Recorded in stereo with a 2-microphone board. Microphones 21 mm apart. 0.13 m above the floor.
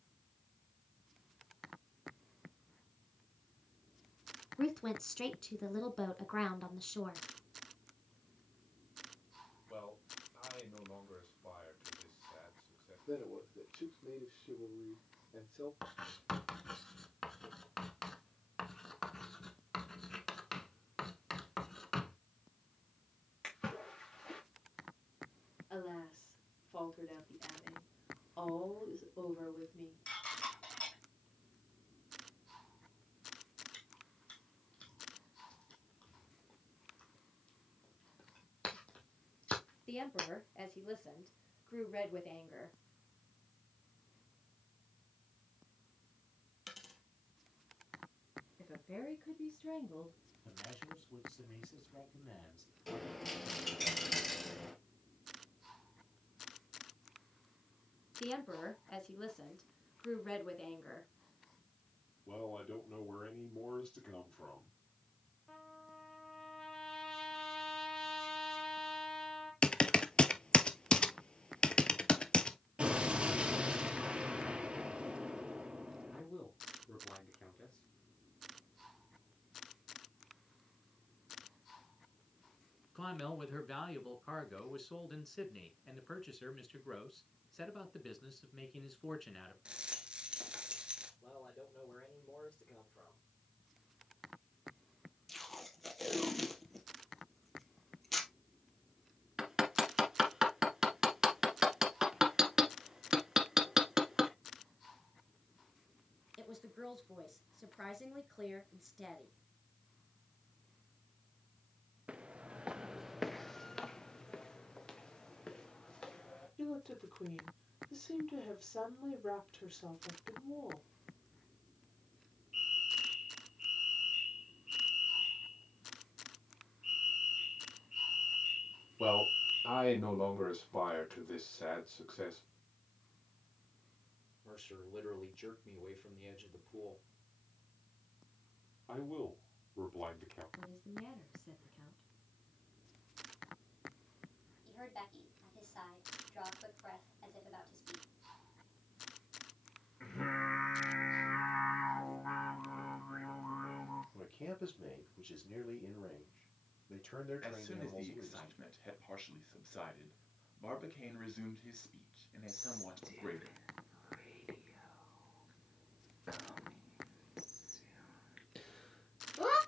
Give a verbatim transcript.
Ruth went straight to the little boat aground on the shore. Well, I no longer aspire to this sad success. Then it was that Chip's native chivalry and self... Alas, faltered out the Abbe, all is over with me. The Emperor, as he listened, grew red with anger. If a fairy could be strangled, the measures which Synesis recommends are the... The Emperor, as he listened, grew red with anger. Well, I don't know where any more is to come from. I will, replied the Countess. Clymel, with her valuable cargo, was sold in Sydney, and the purchaser, Mister Gross, set about the business of making his fortune out of it. Well, I don't know where any more is to come from. It was the girl's voice, surprisingly clear and steady. He looked at the Queen, who seemed to have suddenly wrapped herself up in wool. Well, I no longer aspire to this sad success. Mercer literally jerked me away from the edge of the pool. I will, replied the Count. What is the matter? Said the Count. He heard Becky, at his side, draw a quick breath as if about to speak. When a camp is made, which is nearly in range, they turn their trained animals loose. As soon as the excitement had partially subsided, Barbicane resumed his speech in a somewhat grating. Radio coming soon.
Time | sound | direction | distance
4.6 | a woman speaking | 25° left (ahead or behind) | 1.1 m
9.7 | a man speaking | 60° left (ahead or behind) | 3.5 m
13.1 | a man speaking | 65° left (ahead or behind) | 4.5 m
15.8 | writing | 25° left (ahead or behind) | 0.9 m
23.4 | a splash | 45° left (ahead or behind) | 3.5 m
25.7 | a woman speaking | 65° left (ahead or behind) | 3.5 m
30.1 | dishes clattering | 80° left | 5.5 m
33.7 | chewing | 80° left | 2 m
39.9 | a woman speaking | 60° left (ahead or behind) | 2.5 m
46.7 | a dropped coin | centre (ahead or behind) | 1.7 m
48.6 | a woman speaking | 50° left (ahead or behind) | 2.5 m
50.4 | a man speaking | 75° left (ahead or behind) | 5.5 m
52.9 | a dropped coin | 5° left (ahead or behind) | 1.3 m
58.2 | a woman speaking | 35° left (ahead or behind) | 1.9 m
62.3 | a man speaking | 45° left (ahead or behind) | 3 m
65.5 | a trumpet | 30° left (ahead or behind) | 1.5 m
69.6 | typing on a keyboard | 50° left (ahead or behind) | 0.5 m
72.8 | an explosion | 60° right (ahead or behind) | 2 m
76.1 | a man speaking | 45° left (ahead or behind) | 2.5 m
83.0 | a man speaking | 15° left (ahead or behind) | 1.5 m
89.7 | a rattle | 55° right (ahead or behind) | 1.1 m
91.2 | a man speaking | 75° left (ahead or behind) | 5.5 m
95.3 | tape being pulled | 10° left (ahead or behind) | 1.3 m
99.4 | hammering | 20° right (ahead or behind) | 1.4 m
106.4 | a woman speaking | centre (ahead or behind) | 2 m
112.1 | footsteps | 80° right | 0.9 m
116.6 | a woman speaking | 35° left (ahead or behind) | 3.5 m
122.5 | a fire alarm | 15° right (ahead or behind) | 3 m
129.0 | a man speaking | 75° left (ahead or behind) | 4 m
134.4 | a man speaking | 30° left (ahead or behind) | 3.5 m
138.9 | a man speaking | 60° left (ahead or behind) | 3.5 m
140.6 | a woman speaking | 30° left (ahead or behind) | 1.3 m
144.7 | a woman speaking | 35° left (ahead or behind) | 5 m
150.0 | singing | 45° left (ahead or behind) | 5 m
154.1 | a man speaking | 55° left (ahead or behind) | 4 m
157.4 | a man speaking | 45° left (ahead or behind) | 2.5 m
162.5 | whispering | 30° right (ahead or behind) | 2 m
168.6 | laughter | 40° left (ahead or behind) | 2.5 m